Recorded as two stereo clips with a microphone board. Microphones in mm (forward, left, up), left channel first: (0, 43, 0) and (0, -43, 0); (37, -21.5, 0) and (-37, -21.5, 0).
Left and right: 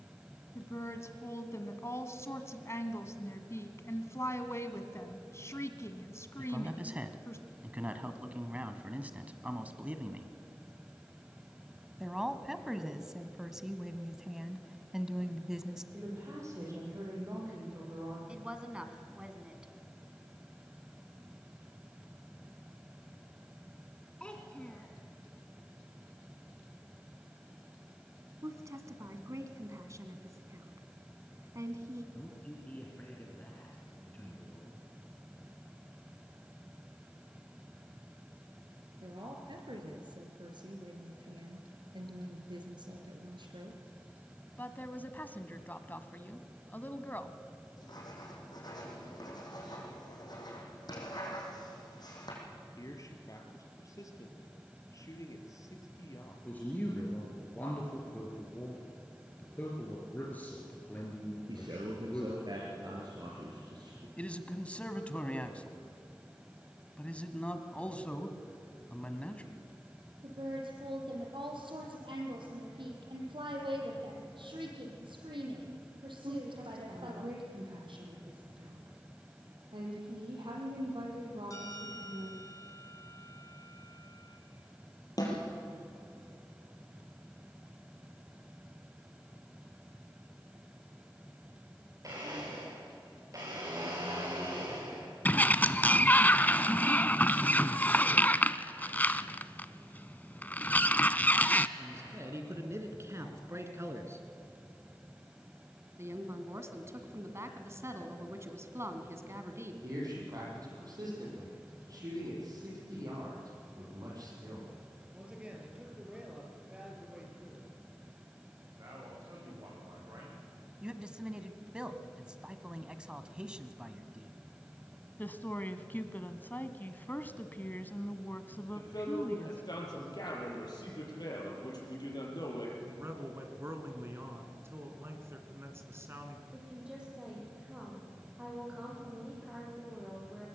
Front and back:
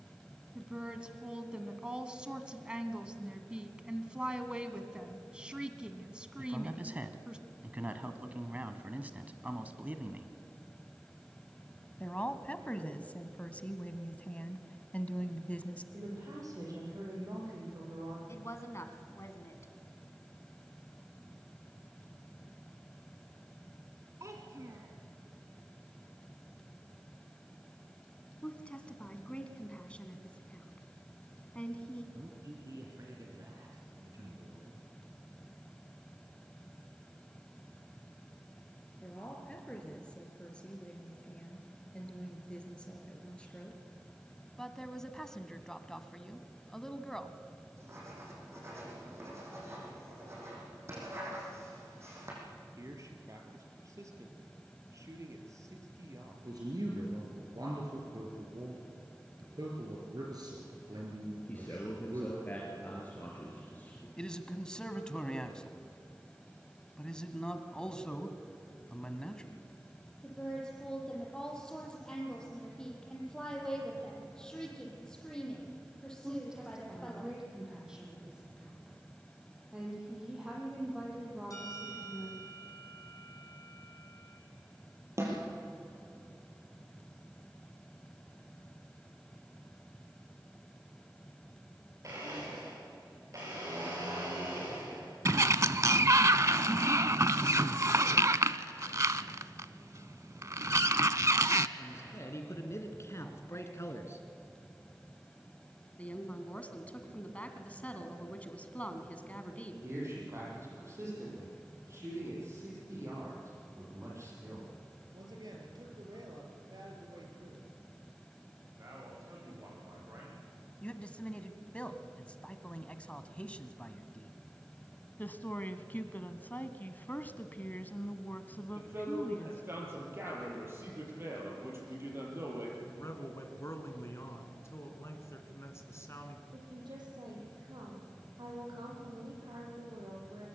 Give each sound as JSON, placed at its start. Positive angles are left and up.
{"t": 0.6, "sound": "a woman speaking", "azimuth_deg": 110, "distance_m": 1.5}
{"t": 6.4, "sound": "a man speaking", "azimuth_deg": -140, "distance_m": 1.4}
{"t": 12.0, "sound": "a woman speaking", "azimuth_deg": -15, "distance_m": 1.2}
{"t": 15.9, "sound": "a woman speaking", "azimuth_deg": -145, "distance_m": 8.0}
{"t": 18.3, "sound": "a woman speaking", "azimuth_deg": -20, "distance_m": 1.8}
{"t": 24.2, "sound": "a child speaking", "azimuth_deg": 165, "distance_m": 1.3}
{"t": 28.4, "sound": "a woman speaking", "azimuth_deg": -65, "distance_m": 1.9}
{"t": 32.1, "sound": "a man speaking", "azimuth_deg": 160, "distance_m": 2.5}
{"t": 39.0, "sound": "a woman speaking", "azimuth_deg": -75, "distance_m": 3.5}
{"t": 44.6, "sound": "a woman speaking", "azimuth_deg": 70, "distance_m": 1.1}
{"t": 47.8, "sound": "writing", "azimuth_deg": 125, "distance_m": 6.0}
{"t": 52.8, "sound": "a man speaking", "azimuth_deg": 135, "distance_m": 3.5}
{"t": 56.4, "sound": "a man speaking", "azimuth_deg": 160, "distance_m": 4.0}
{"t": 61.5, "sound": "a man speaking", "azimuth_deg": -65, "distance_m": 3.5}
{"t": 64.2, "sound": "a man speaking", "azimuth_deg": 55, "distance_m": 1.6}
{"t": 70.2, "sound": "a woman speaking", "azimuth_deg": -80, "distance_m": 5.5}
{"t": 76.2, "sound": "a woman speaking", "azimuth_deg": -100, "distance_m": 6.0}
{"t": 81.5, "sound": "a bell", "azimuth_deg": 40, "distance_m": 7.5}
{"t": 85.2, "sound": "a snare drum", "azimuth_deg": 130, "distance_m": 5.5}
{"t": 92.0, "sound": "a blender", "azimuth_deg": -135, "distance_m": 9.0}
{"t": 95.2, "sound": "a sliding door", "azimuth_deg": 155, "distance_m": 0.5}
{"t": 101.8, "sound": "a man speaking", "azimuth_deg": -40, "distance_m": 2.5}
{"t": 106.0, "sound": "a woman speaking", "azimuth_deg": -60, "distance_m": 1.9}
{"t": 109.8, "sound": "a man speaking", "azimuth_deg": -130, "distance_m": 8.5}
{"t": 115.1, "sound": "a man speaking", "azimuth_deg": -165, "distance_m": 5.0}
{"t": 118.8, "sound": "a man speaking", "azimuth_deg": -135, "distance_m": 9.5}
{"t": 120.8, "sound": "a man speaking", "azimuth_deg": -35, "distance_m": 1.2}
{"t": 125.2, "sound": "a woman speaking", "azimuth_deg": 40, "distance_m": 1.2}
{"t": 128.8, "sound": "a man speaking", "azimuth_deg": 125, "distance_m": 6.5}
{"t": 132.8, "sound": "a man speaking", "azimuth_deg": -40, "distance_m": 2.5}
{"t": 136.5, "sound": "a woman speaking", "azimuth_deg": -170, "distance_m": 7.0}